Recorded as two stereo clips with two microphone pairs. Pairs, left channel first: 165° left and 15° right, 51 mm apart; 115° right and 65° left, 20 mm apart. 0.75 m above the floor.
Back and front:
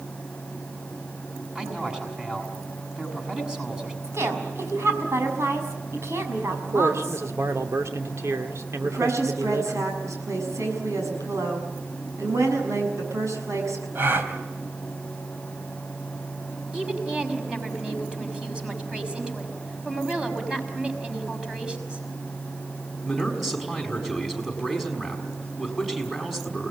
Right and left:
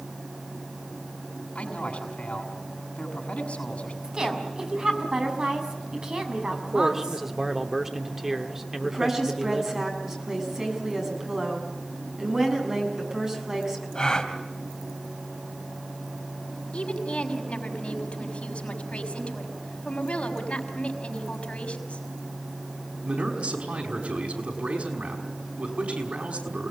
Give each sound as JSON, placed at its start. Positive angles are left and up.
{"t": 1.6, "sound": "a man speaking", "azimuth_deg": -90, "distance_m": 6.0}
{"t": 4.0, "sound": "a woman speaking", "azimuth_deg": 15, "distance_m": 5.5}
{"t": 6.5, "sound": "a man speaking", "azimuth_deg": -10, "distance_m": 2.5}
{"t": 8.8, "sound": "a woman speaking", "azimuth_deg": 0, "distance_m": 6.5}
{"t": 13.9, "sound": "a gasp", "azimuth_deg": -60, "distance_m": 3.0}
{"t": 16.7, "sound": "a woman speaking", "azimuth_deg": -85, "distance_m": 6.0}
{"t": 23.1, "sound": "a man speaking", "azimuth_deg": 75, "distance_m": 5.5}